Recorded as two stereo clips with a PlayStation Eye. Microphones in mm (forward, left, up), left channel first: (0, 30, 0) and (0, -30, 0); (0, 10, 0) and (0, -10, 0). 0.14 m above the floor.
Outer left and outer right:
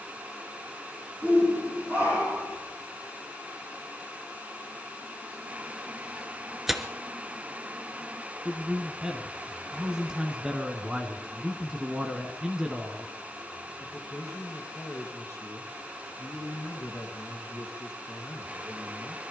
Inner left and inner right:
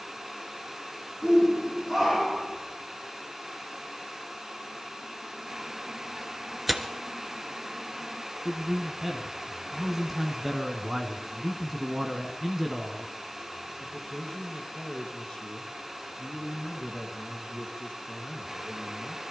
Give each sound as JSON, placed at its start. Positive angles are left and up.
{"t": 1.2, "sound": "a shout", "side_deg": -30, "distance_m": 8.5}
{"t": 6.7, "sound": "tearing paper", "side_deg": -5, "distance_m": 1.0}
{"t": 8.4, "sound": "a man speaking", "side_deg": -10, "distance_m": 1.2}
{"t": 13.8, "sound": "a man speaking", "side_deg": 30, "distance_m": 2.5}